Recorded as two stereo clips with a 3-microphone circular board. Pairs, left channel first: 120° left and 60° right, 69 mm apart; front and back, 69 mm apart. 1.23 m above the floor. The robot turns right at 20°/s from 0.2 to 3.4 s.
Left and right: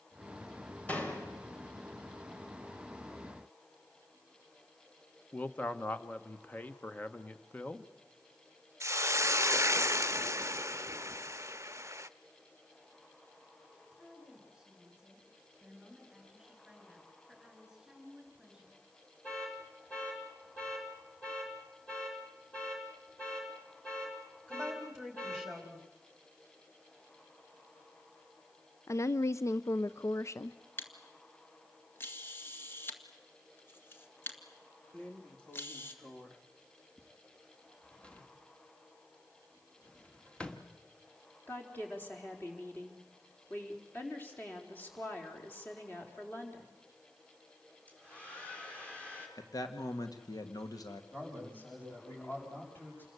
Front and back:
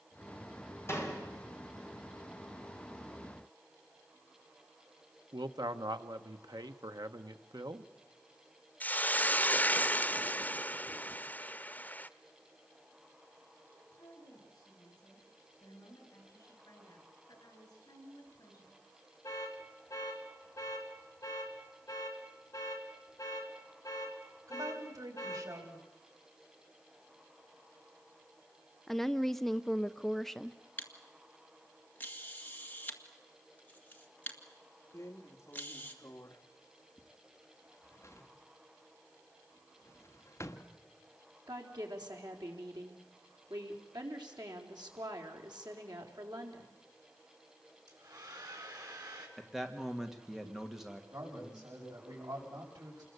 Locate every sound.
0.9 s a door slam: 50° left, 3.5 m; by 1.3 s 60° left, 3.5 m
5.3 s a man speaking: 175° right, 1.2 m
8.8 s a hiss: 55° right, 0.8 m
13.7 s a woman speaking: 25° left, 9 m
19.2 s an alarm: 45° left, 5 m
24.5 s a woman speaking: 155° right, 4.5 m
28.9 s a woman speaking: 85° left, 0.6 m
30.8 s a camera shutter: 65° left, 1.9 m
34.9 s a drawer: 45° left, 1.6 m
41.5 s a woman speaking: straight behind, 4 m
47.9 s a hair dryer: 170° right, 4.5 m
49.4 s a man speaking: 95° left, 2 m
51.1 s a man speaking: 175° left, 7.5 m